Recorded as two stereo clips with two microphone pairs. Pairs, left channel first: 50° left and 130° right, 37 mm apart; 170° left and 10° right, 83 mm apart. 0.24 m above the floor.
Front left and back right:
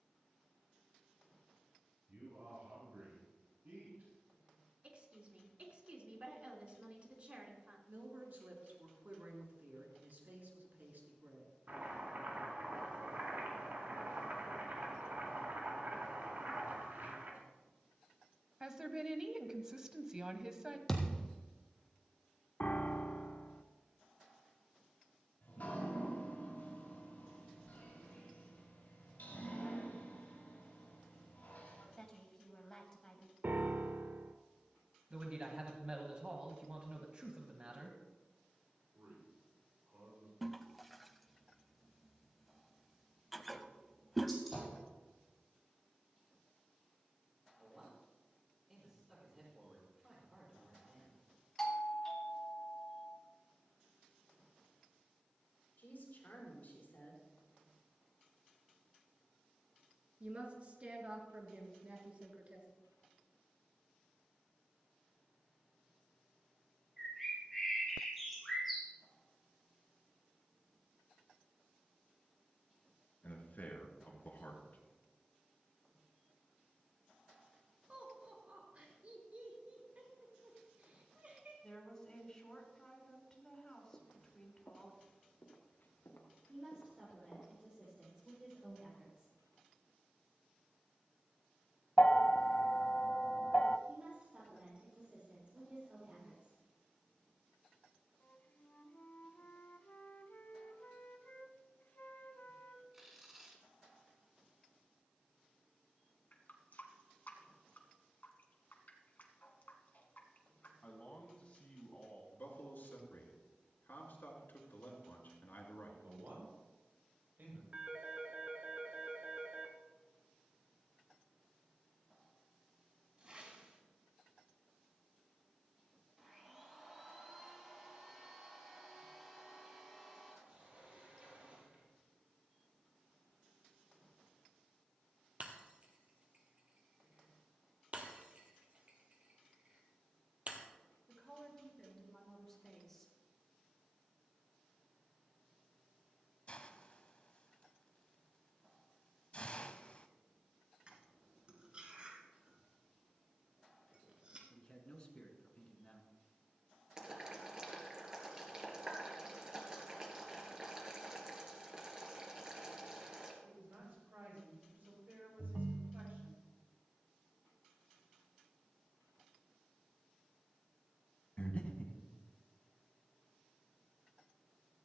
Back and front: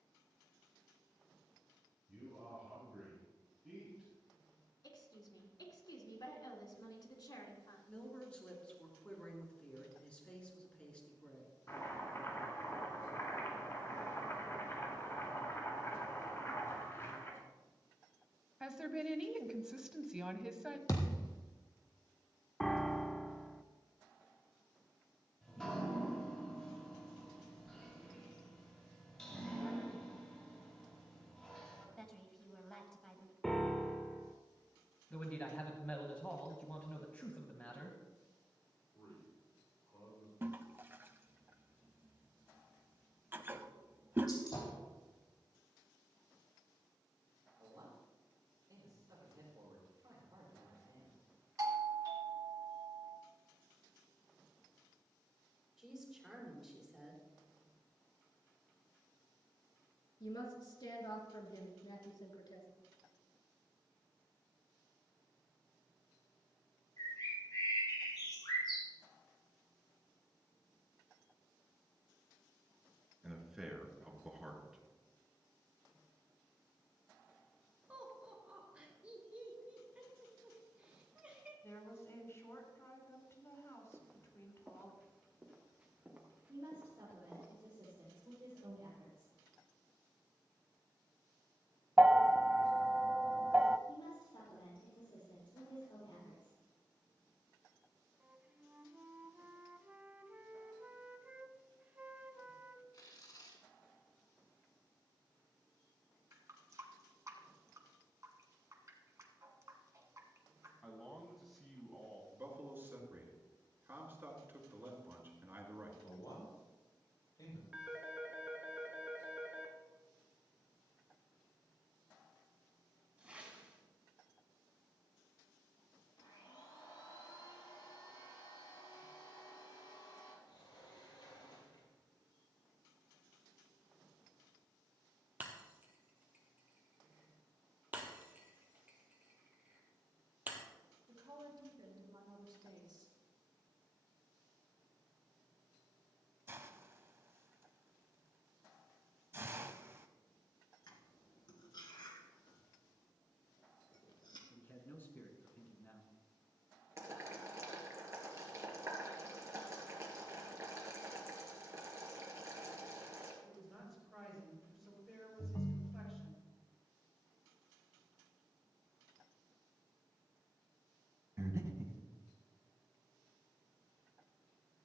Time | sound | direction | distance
2.1 | a man speaking | 95° right | 6.5 m
4.8 | a woman speaking | 175° right | 3 m
7.9 | a woman speaking | 120° right | 3 m
11.7 | chopping | 145° right | 3 m
18.6 | a woman speaking | 85° right | 1.0 m
20.9 | a thud | 125° left | 1.7 m
22.6 | a piano | 85° left | 0.6 m
25.4 | dripping | 90° left | 7 m
32.0 | a woman speaking | 95° left | 1.3 m
33.4 | a piano | 110° right | 0.8 m
35.1 | a man speaking | 140° right | 1.3 m
38.9 | a man speaking | 145° right | 6 m
40.4 | a toilet flushing | 45° right | 0.7 m
44.3 | a gunshot | 135° left | 5.5 m
47.6 | a man speaking | 50° right | 5.5 m
51.6 | a doorbell | 15° right | 1.9 m
55.8 | a woman speaking | 75° left | 5 m
60.2 | a woman speaking | 175° right | 3 m
67.0 | a bird | 145° left | 4.5 m
73.2 | a man speaking | 70° left | 2.5 m
77.9 | laughter | 85° right | 4 m
81.6 | a woman speaking | 120° left | 3 m
83.9 | footsteps | 70° left | 1.4 m
86.5 | a woman speaking | 70° right | 4.5 m
92.0 | a bell | 55° left | 0.6 m
93.9 | a woman speaking | 175° left | 5 m
98.2 | a flute | 50° left | 0.7 m
102.9 | tearing paper | 150° left | 2.5 m
106.3 | a running tap | 30° left | 1.6 m
110.8 | a man speaking | 75° left | 1.6 m
112.3 | a man speaking | 45° left | 3.5 m
116.0 | a man speaking | 155° right | 6.5 m
117.7 | a phone ringing | 85° right | 1.8 m
123.2 | a whoosh | 80° right | 2.5 m
126.2 | a blender | 150° left | 3.5 m
130.4 | a sliding door | straight behind | 4 m
135.4 | breaking glass | 80° right | 1.8 m
141.1 | a woman speaking | 30° right | 4 m
146.5 | a hiss | 20° left | 0.7 m
150.9 | cutlery clinking | 175° left | 2 m
154.5 | a man speaking | 105° left | 2 m
157.0 | boiling | 65° right | 2.5 m
163.4 | a woman speaking | 105° right | 6 m
165.4 | a ringtone | 155° right | 0.6 m
171.4 | breathing | 20° left | 1.5 m